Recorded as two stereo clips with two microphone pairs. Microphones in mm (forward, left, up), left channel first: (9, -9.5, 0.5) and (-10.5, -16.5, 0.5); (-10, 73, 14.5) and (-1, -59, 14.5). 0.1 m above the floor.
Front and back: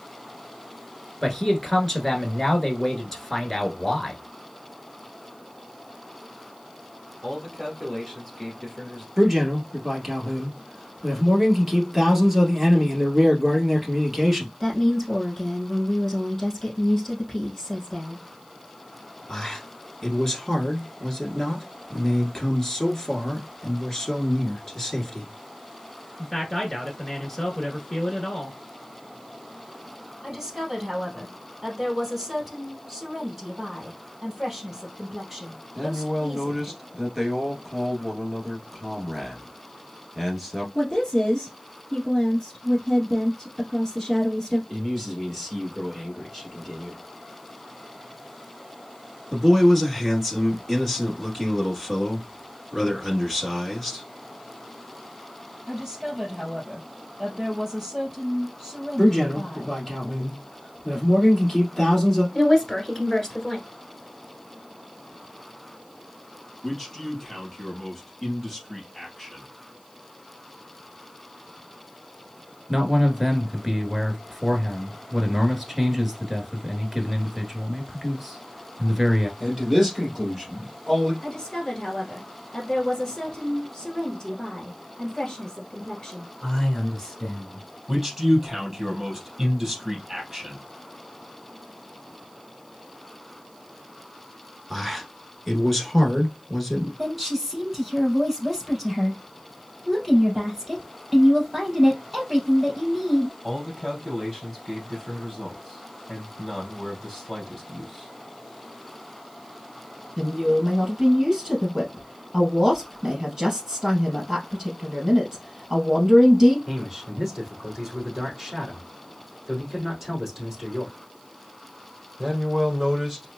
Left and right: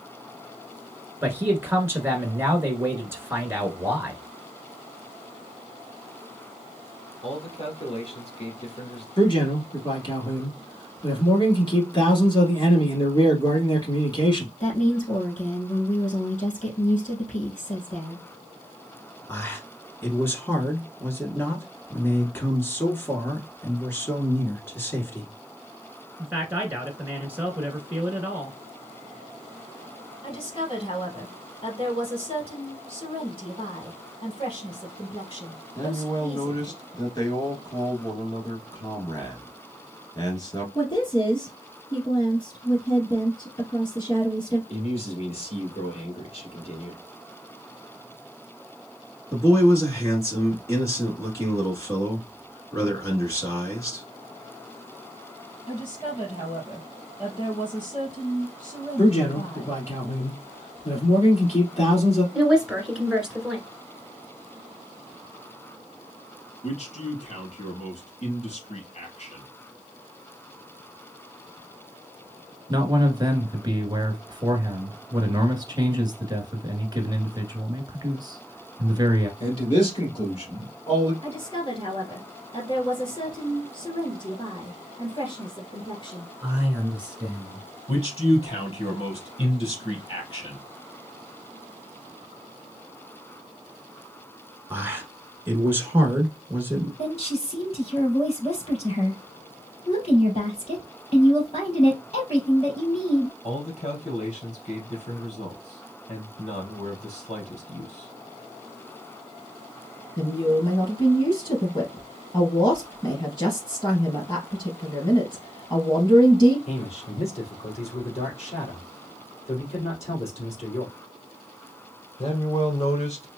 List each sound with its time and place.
1.2 s a man speaking: 40° right, 1.1 m
7.2 s a man speaking: 105° left, 2 m
9.2 s a man speaking: 130° left, 1.6 m
14.6 s a woman speaking: 100° left, 3 m
19.3 s a man speaking: 45° left, 1.2 m
26.2 s a man speaking: 45° right, 1.1 m
30.2 s a woman speaking: 135° left, 3 m
35.8 s a man speaking: 135° left, 1.4 m
40.8 s a woman speaking: 95° left, 1.5 m
44.7 s a man speaking: 115° left, 2.5 m
49.3 s a man speaking: 105° left, 1.6 m
55.7 s a woman speaking: 140° left, 3.5 m
59.0 s a man speaking: 110° left, 2 m
62.3 s a woman speaking: 10° right, 1.5 m
66.6 s a man speaking: 100° left, 3 m
72.7 s a man speaking: 85° right, 1.2 m
79.4 s a man speaking: 125° left, 2.5 m
81.2 s a woman speaking: 75° left, 1.5 m
86.4 s a man speaking: 20° right, 1.7 m
87.9 s a man speaking: 130° left, 3 m
94.7 s a man speaking: 45° right, 1.1 m
97.0 s a woman speaking: 120° left, 3 m
103.4 s a man speaking: 110° left, 3 m
110.2 s a woman speaking: 140° left, 2.5 m
116.7 s a man speaking: 125° left, 2.5 m
122.2 s a man speaking: 125° left, 3 m